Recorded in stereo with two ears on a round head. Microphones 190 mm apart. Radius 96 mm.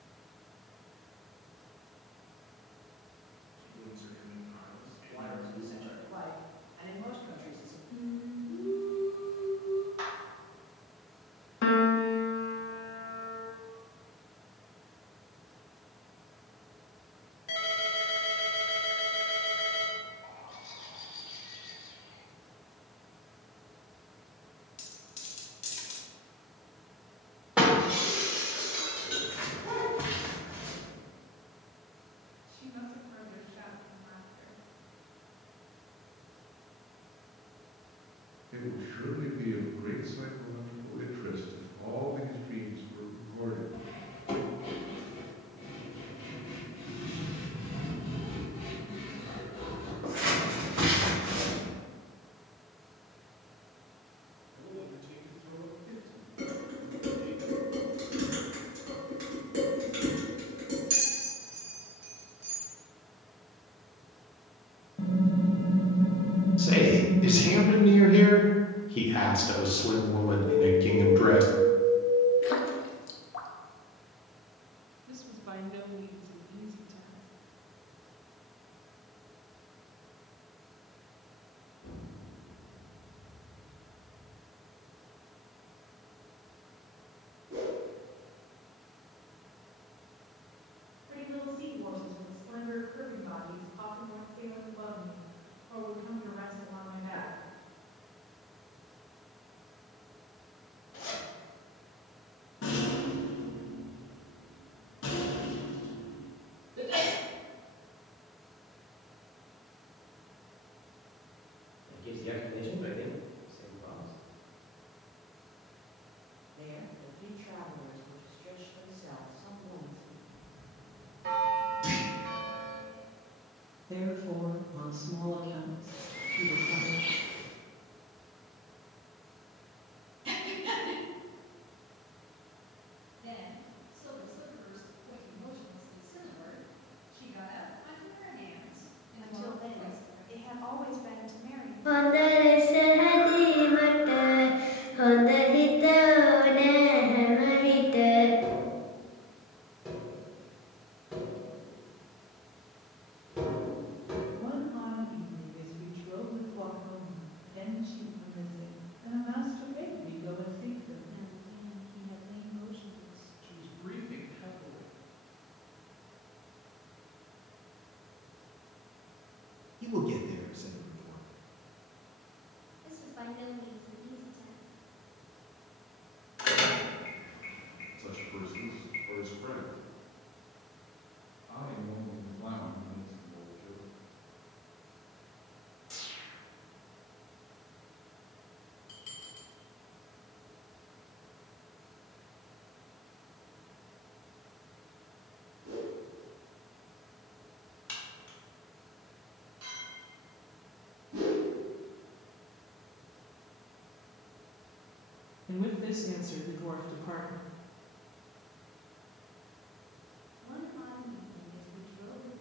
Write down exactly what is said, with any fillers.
Wireless usage on your bike, and in most countries it's a She must have heard their shouts and laughter. It would surely be of great psychological interest if all these dreams were recorded. I will undertake a throw of fifteen. Take it. Say, is Hampton near here? He asked of a slim woman in a gingham dress. This was by no means an easy task. Pretty little seahorses with slender, curving bodies often went sailing above me, or would come to rest along my back. That gives the explanations, I think. Same cost. There, the three travelers were to stretch themselves some length from. Therefore, on small accounts, he decided. Then, Silver Slipperburst pointing motionlessly civilward, she got up onto her hands and Until then, twice around. They had always begged to marry him. One autumn evening as we drove the flock home, ten sheep were missing, and a master begged me go and seek them. And again he had lain motionless. She was breathing heavily. He will get there, said the Grimoire. This was by no means an easy task. Such persons are his friend. I am only the clown who makes them all joke. And with this answer the dwarf departed. One autumn evening as we drove the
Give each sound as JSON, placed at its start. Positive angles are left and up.
{"t": 3.6, "sound": "a man speaking", "side_deg": -50, "distance_m": 1.4}
{"t": 5.1, "sound": "a man speaking", "side_deg": -60, "distance_m": 1.7}
{"t": 7.9, "sound": "singing", "side_deg": 65, "distance_m": 0.8}
{"t": 10.0, "sound": "a clap", "side_deg": -80, "distance_m": 1.7}
{"t": 11.6, "sound": "a piano", "side_deg": 60, "distance_m": 0.5}
{"t": 17.5, "sound": "a ringtone", "side_deg": 50, "distance_m": 0.7}
{"t": 20.2, "sound": "a bird", "side_deg": 65, "distance_m": 0.8}
{"t": 24.8, "sound": "a dropped coin", "side_deg": 35, "distance_m": 0.6}
{"t": 27.6, "sound": "breaking glass", "side_deg": -5, "distance_m": 1.1}
{"t": 29.2, "sound": "scissors", "side_deg": -10, "distance_m": 0.6}
{"t": 32.5, "sound": "a woman speaking", "side_deg": -50, "distance_m": 1.5}
{"t": 38.5, "sound": "a man speaking", "side_deg": -50, "distance_m": 0.9}
{"t": 43.7, "sound": "cutlery clinking", "side_deg": 30, "distance_m": 1.3}
{"t": 50.0, "sound": "scissors", "side_deg": -55, "distance_m": 1.6}
{"t": 54.5, "sound": "a man speaking", "side_deg": -45, "distance_m": 1.0}
{"t": 56.4, "sound": "dishes clattering", "side_deg": -85, "distance_m": 1.9}
{"t": 60.9, "sound": "a bell", "side_deg": -75, "distance_m": 0.9}
{"t": 65.0, "sound": "typing on a keyboard", "side_deg": 30, "distance_m": 0.8}
{"t": 66.6, "sound": "a man speaking", "side_deg": 25, "distance_m": 0.7}
{"t": 70.5, "sound": "an alarm", "side_deg": 15, "distance_m": 1.1}
{"t": 72.4, "sound": "a splash", "side_deg": 65, "distance_m": 0.5}
{"t": 75.1, "sound": "a woman speaking", "side_deg": -75, "distance_m": 0.6}
{"t": 81.8, "sound": "an explosion", "side_deg": 70, "distance_m": 0.9}
{"t": 87.5, "sound": "a whoosh", "side_deg": -55, "distance_m": 1.3}
{"t": 91.1, "sound": "a woman speaking", "side_deg": -65, "distance_m": 1.6}
{"t": 97.1, "sound": "a clink", "side_deg": -85, "distance_m": 1.9}
{"t": 100.9, "sound": "a zipper", "side_deg": 40, "distance_m": 1.0}
{"t": 102.6, "sound": "a rattle", "side_deg": 65, "distance_m": 0.7}
{"t": 106.8, "sound": "a sneeze", "side_deg": -65, "distance_m": 1.8}
{"t": 111.8, "sound": "a man speaking", "side_deg": 25, "distance_m": 1.5}
{"t": 116.5, "sound": "a woman speaking", "side_deg": -75, "distance_m": 1.9}
{"t": 120.3, "sound": "a bell", "side_deg": -50, "distance_m": 0.5}
{"t": 121.8, "sound": "a clunk", "side_deg": -75, "distance_m": 1.6}
{"t": 123.9, "sound": "a woman speaking", "side_deg": -15, "distance_m": 0.7}
{"t": 125.9, "sound": "a bird", "side_deg": 5, "distance_m": 0.5}
{"t": 130.2, "sound": "breathing", "side_deg": -25, "distance_m": 0.9}
{"t": 133.2, "sound": "a woman speaking", "side_deg": -50, "distance_m": 1.8}
{"t": 139.2, "sound": "a woman speaking", "side_deg": 5, "distance_m": 0.7}
{"t": 141.8, "sound": "singing", "side_deg": 50, "distance_m": 0.6}
{"t": 148.4, "sound": "tapping", "side_deg": 0, "distance_m": 0.7}
{"t": 154.3, "sound": "a woman speaking", "side_deg": -60, "distance_m": 2.0}
{"t": 161.1, "sound": "a woman speaking", "side_deg": -25, "distance_m": 0.5}
{"t": 163.4, "sound": "a woman speaking", "side_deg": 0, "distance_m": 1.0}
{"t": 169.8, "sound": "a man speaking", "side_deg": -35, "distance_m": 0.7}
{"t": 172.8, "sound": "a woman speaking", "side_deg": -10, "distance_m": 0.9}
{"t": 176.4, "sound": "an alarm", "side_deg": 60, "distance_m": 1.0}
{"t": 178.0, "sound": "a man speaking", "side_deg": -45, "distance_m": 1.8}
{"t": 181.5, "sound": "a man speaking", "side_deg": 35, "distance_m": 0.8}
{"t": 185.9, "sound": "a whoosh", "side_deg": 0, "distance_m": 0.8}
{"t": 188.9, "sound": "dishes clattering", "side_deg": 40, "distance_m": 1.1}
{"t": 195.6, "sound": "a whoosh", "side_deg": -80, "distance_m": 1.9}
{"t": 197.9, "sound": "a crack", "side_deg": 10, "distance_m": 1.1}
{"t": 199.6, "sound": "a clink", "side_deg": -80, "distance_m": 1.8}
{"t": 201.1, "sound": "a whoosh", "side_deg": -80, "distance_m": 1.7}
{"t": 205.5, "sound": "a woman speaking", "side_deg": 15, "distance_m": 0.6}
{"t": 210.4, "sound": "a woman speaking", "side_deg": -65, "distance_m": 1.5}